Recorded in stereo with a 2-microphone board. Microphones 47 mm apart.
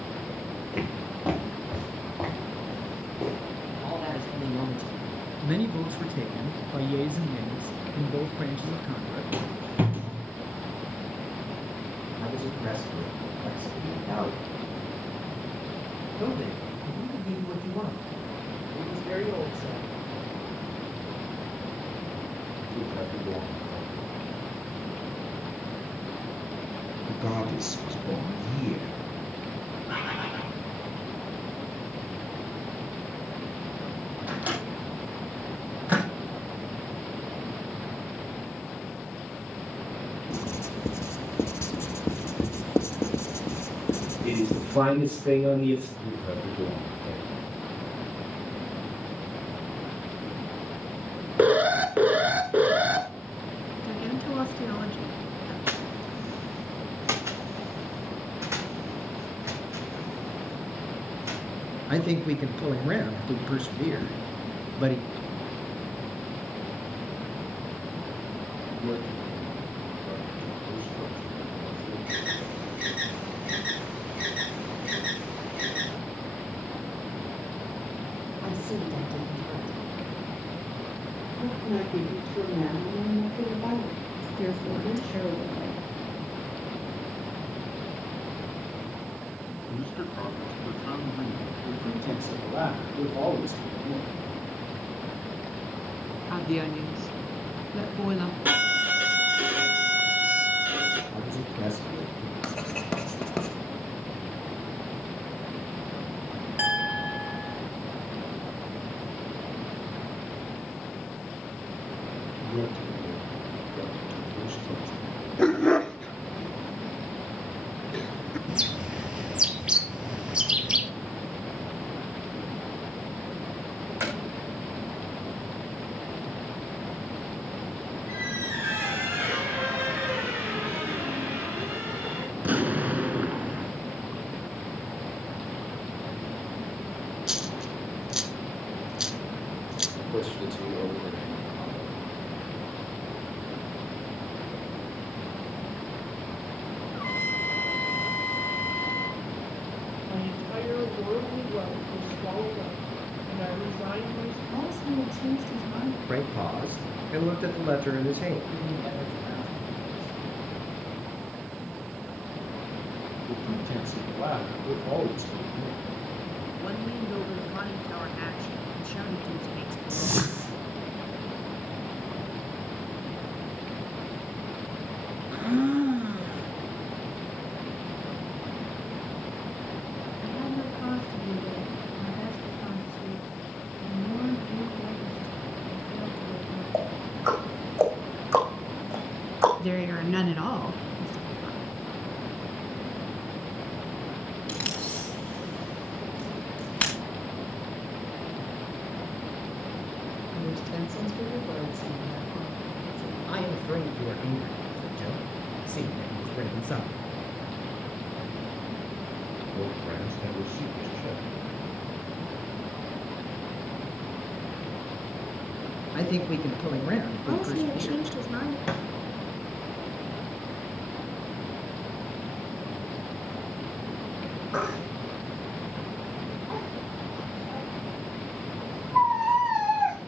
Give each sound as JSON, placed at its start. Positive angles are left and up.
{"t": 0.7, "sound": "footsteps", "side_deg": -30, "distance_m": 7.5}
{"t": 3.8, "sound": "a man speaking", "side_deg": -30, "distance_m": 3.0}
{"t": 5.4, "sound": "a man speaking", "side_deg": -35, "distance_m": 1.6}
{"t": 9.3, "sound": "a rattle", "side_deg": -45, "distance_m": 1.2}
{"t": 12.2, "sound": "a man speaking", "side_deg": -30, "distance_m": 7.0}
{"t": 16.2, "sound": "a man speaking", "side_deg": -35, "distance_m": 6.0}
{"t": 18.7, "sound": "a man speaking", "side_deg": -15, "distance_m": 8.5}
{"t": 22.7, "sound": "a man speaking", "side_deg": -15, "distance_m": 6.5}
{"t": 27.1, "sound": "a man speaking", "side_deg": -10, "distance_m": 3.0}
{"t": 29.9, "sound": "a bird", "side_deg": -30, "distance_m": 7.5}
{"t": 34.3, "sound": "a microwave", "side_deg": -40, "distance_m": 5.0}
{"t": 40.3, "sound": "writing", "side_deg": 70, "distance_m": 0.9}
{"t": 44.2, "sound": "a man speaking", "side_deg": -45, "distance_m": 7.5}
{"t": 46.0, "sound": "a man speaking", "side_deg": 25, "distance_m": 1.9}
{"t": 51.4, "sound": "an alarm", "side_deg": -35, "distance_m": 1.3}
{"t": 53.8, "sound": "a woman speaking", "side_deg": 30, "distance_m": 1.5}
{"t": 55.7, "sound": "footsteps", "side_deg": -50, "distance_m": 1.4}
{"t": 61.9, "sound": "a man speaking", "side_deg": -20, "distance_m": 1.8}
{"t": 64.0, "sound": "an explosion", "side_deg": 20, "distance_m": 1.7}
{"t": 68.7, "sound": "a man speaking", "side_deg": -40, "distance_m": 8.0}
{"t": 72.1, "sound": "an alarm", "side_deg": -30, "distance_m": 7.0}
{"t": 78.4, "sound": "a woman speaking", "side_deg": -30, "distance_m": 5.5}
{"t": 81.4, "sound": "a woman speaking", "side_deg": 5, "distance_m": 2.5}
{"t": 84.2, "sound": "a woman speaking", "side_deg": 5, "distance_m": 2.0}
{"t": 89.7, "sound": "a man speaking", "side_deg": 30, "distance_m": 1.9}
{"t": 91.6, "sound": "a man speaking", "side_deg": -65, "distance_m": 5.5}
{"t": 96.3, "sound": "a woman speaking", "side_deg": 10, "distance_m": 1.0}
{"t": 98.5, "sound": "a violin", "side_deg": -40, "distance_m": 1.2}
{"t": 101.1, "sound": "a man speaking", "side_deg": -70, "distance_m": 4.0}
{"t": 102.4, "sound": "writing", "side_deg": 20, "distance_m": 1.7}
{"t": 106.6, "sound": "a clink", "side_deg": -40, "distance_m": 2.5}
{"t": 112.4, "sound": "a man speaking", "side_deg": -20, "distance_m": 4.0}
{"t": 115.4, "sound": "a dog barking", "side_deg": 20, "distance_m": 0.6}
{"t": 118.5, "sound": "a bird", "side_deg": -20, "distance_m": 1.0}
{"t": 124.0, "sound": "hammering", "side_deg": -70, "distance_m": 3.5}
{"t": 128.1, "sound": "a squeak", "side_deg": -50, "distance_m": 6.0}
{"t": 132.4, "sound": "an explosion", "side_deg": -40, "distance_m": 1.3}
{"t": 137.3, "sound": "a dropped coin", "side_deg": -15, "distance_m": 0.8}
{"t": 140.0, "sound": "a man speaking", "side_deg": -10, "distance_m": 4.0}
{"t": 146.9, "sound": "a trumpet", "side_deg": 55, "distance_m": 1.0}
{"t": 150.1, "sound": "a woman speaking", "side_deg": -45, "distance_m": 3.0}
{"t": 154.5, "sound": "a woman speaking", "side_deg": -10, "distance_m": 8.5}
{"t": 156.1, "sound": "a man speaking", "side_deg": -40, "distance_m": 2.0}
{"t": 158.5, "sound": "a man speaking", "side_deg": -65, "distance_m": 5.0}
{"t": 163.3, "sound": "a man speaking", "side_deg": -70, "distance_m": 4.5}
{"t": 166.6, "sound": "a woman speaking", "side_deg": 25, "distance_m": 1.1}
{"t": 169.9, "sound": "a whoosh", "side_deg": -55, "distance_m": 6.5}
{"t": 175.3, "sound": "a blender", "side_deg": -40, "distance_m": 1.3}
{"t": 180.2, "sound": "a woman speaking", "side_deg": 35, "distance_m": 1.5}
{"t": 186.7, "sound": "ticking", "side_deg": -70, "distance_m": 5.5}
{"t": 189.6, "sound": "a woman speaking", "side_deg": 0, "distance_m": 1.2}
{"t": 194.5, "sound": "tape being pulled", "side_deg": 30, "distance_m": 4.0}
{"t": 200.3, "sound": "a woman speaking", "side_deg": -5, "distance_m": 3.5}
{"t": 203.3, "sound": "a man speaking", "side_deg": 25, "distance_m": 1.9}
{"t": 209.5, "sound": "a man speaking", "side_deg": -60, "distance_m": 4.0}
{"t": 215.9, "sound": "a man speaking", "side_deg": 30, "distance_m": 1.2}
{"t": 217.2, "sound": "a woman speaking", "side_deg": -10, "distance_m": 1.3}
{"t": 218.7, "sound": "a thud", "side_deg": 15, "distance_m": 1.9}
{"t": 224.5, "sound": "a baby crying", "side_deg": -20, "distance_m": 3.5}